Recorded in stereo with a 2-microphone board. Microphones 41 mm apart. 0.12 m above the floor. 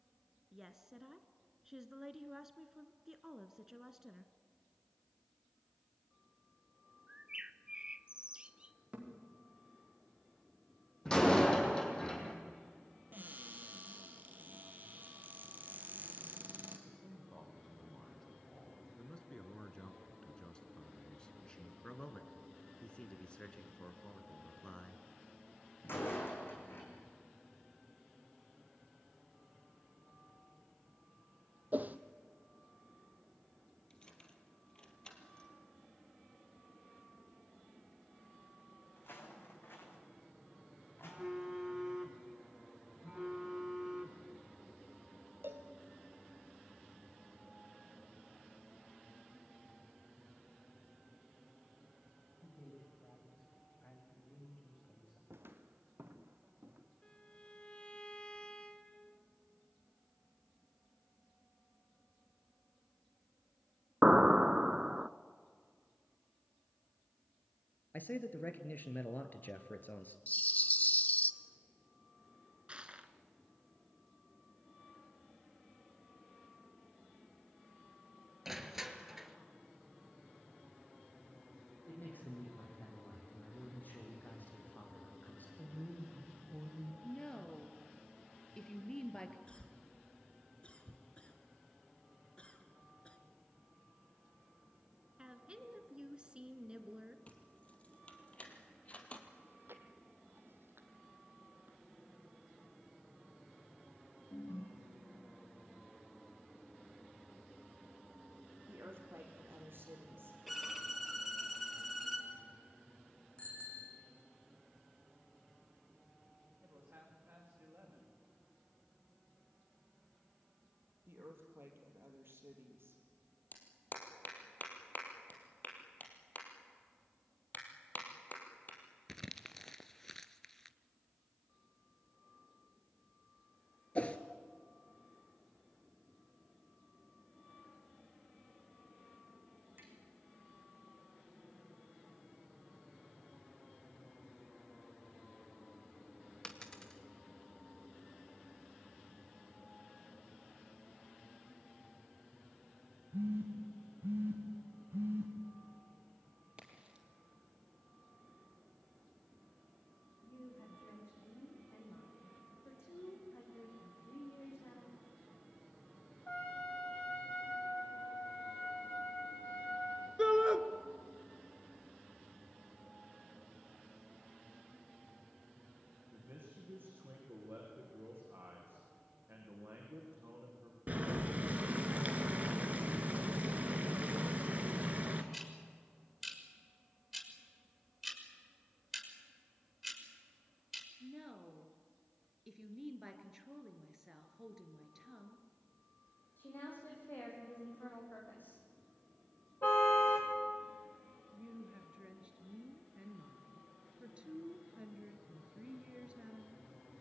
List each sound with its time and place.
0.5 s a woman speaking: 10° right (ahead or behind), 1.4 m
7.1 s a bird: 25° right (ahead or behind), 0.6 m
8.9 s a thud: 30° right (ahead or behind), 5.5 m
11.1 s a door slam: 20° left (ahead or behind), 4.5 m
13.1 s a cupboard door: 50° right (ahead or behind), 2.5 m
16.9 s a man speaking: 15° left (ahead or behind), 5.5 m
19.0 s a man speaking: 20° left (ahead or behind), 1.5 m
21.8 s a man speaking: 25° left (ahead or behind), 1.8 m
25.8 s a door slam: 60° left (ahead or behind), 4.5 m
31.7 s a whoosh: 45° right (ahead or behind), 1.0 m
33.9 s keys jangling: 25° left (ahead or behind), 2.5 m
39.0 s footsteps: 60° left (ahead or behind), 7 m; by 41.2 s 65° left (ahead or behind), 8.5 m
41.0 s a phone buzzing: 5° right (ahead or behind), 4 m
45.4 s a cowbell: 65° right (ahead or behind), 1.7 m
52.4 s a man speaking: 40° left (ahead or behind), 8 m
55.3 s footsteps: 75° right (ahead or behind), 2.5 m; by 56.9 s 55° right (ahead or behind), 4 m
57.0 s a violin: 25° left (ahead or behind), 1.1 m
64.0 s an explosion: 25° right (ahead or behind), 0.6 m
67.9 s a man speaking: 50° left (ahead or behind), 1.8 m
70.3 s a rattle: 40° left (ahead or behind), 0.7 m
72.7 s crushing: 25° right (ahead or behind), 1.4 m
78.5 s crushing: 10° right (ahead or behind), 1.9 m
81.9 s a man speaking: 50° left (ahead or behind), 6 m
85.6 s a woman speaking: 5° right (ahead or behind), 6 m
87.0 s a woman speaking: 15° left (ahead or behind), 2.5 m
89.5 s a cough: 25° left (ahead or behind), 2.5 m
95.2 s a woman speaking: 25° right (ahead or behind), 1.7 m
97.3 s keys jangling: 35° left (ahead or behind), 2.5 m
99.3 s chewing: 65° right (ahead or behind), 1.8 m
104.3 s a ringtone: 75° left (ahead or behind), 5.5 m
108.7 s a woman speaking: 55° right (ahead or behind), 5 m
110.5 s a violin: centre (ahead or behind), 3 m
113.4 s a bicycle bell: 25° left (ahead or behind), 5 m
116.6 s a man speaking: 50° right (ahead or behind), 9.5 m
121.1 s a woman speaking: 70° right (ahead or behind), 4.5 m
123.5 s a clap: 50° left (ahead or behind), 4 m
129.1 s crumpling: 10° left (ahead or behind), 0.9 m
133.9 s a whoosh: 35° left (ahead or behind), 1.5 m
139.8 s tapping: 50° right (ahead or behind), 5 m
146.4 s a dropped coin: 20° left (ahead or behind), 2.5 m
153.1 s a phone buzzing: 50° right (ahead or behind), 5 m
156.6 s a crack: 25° right (ahead or behind), 4 m
160.2 s a woman speaking: 80° left, 9 m
166.3 s a trumpet: 35° left (ahead or behind), 3 m
170.2 s a shout: 20° right (ahead or behind), 1.5 m
176.1 s a man speaking: 55° right (ahead or behind), 6.5 m
180.9 s boiling: 40° right (ahead or behind), 2 m
185.3 s ticking: 5° right (ahead or behind), 6 m
191.0 s a woman speaking: 10° right (ahead or behind), 2.5 m
196.4 s a woman speaking: 50° left (ahead or behind), 6.5 m
199.6 s a car horn: 55° left (ahead or behind), 7 m
201.3 s a woman speaking: 25° right (ahead or behind), 2 m